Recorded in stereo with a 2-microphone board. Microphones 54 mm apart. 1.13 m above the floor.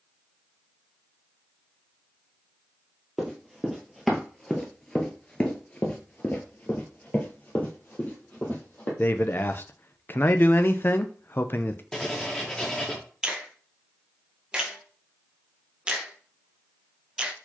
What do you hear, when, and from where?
3.2 s running footsteps: 5° right (ahead or behind), 1.6 m; by 8.9 s 35° left (ahead or behind), 2 m
9.0 s a man speaking: 40° left (ahead or behind), 0.5 m
11.9 s writing: 15° left (ahead or behind), 1.1 m
13.2 s a finger snap: 15° right (ahead or behind), 0.8 m